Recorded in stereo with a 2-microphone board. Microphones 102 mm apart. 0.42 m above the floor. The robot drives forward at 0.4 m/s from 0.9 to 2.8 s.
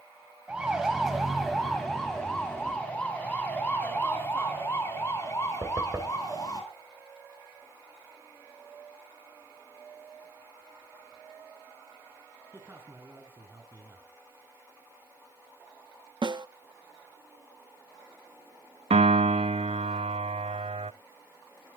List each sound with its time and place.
0.5 s a siren: 10° right (ahead or behind), 3.5 m; by 6.6 s 35° left (ahead or behind), 5.5 m
5.6 s knocking: 25° right (ahead or behind), 1.7 m
12.5 s a man speaking: 25° right (ahead or behind), 3.5 m
16.2 s a snare drum: 50° right (ahead or behind), 0.6 m
18.9 s a piano: 80° right, 0.6 m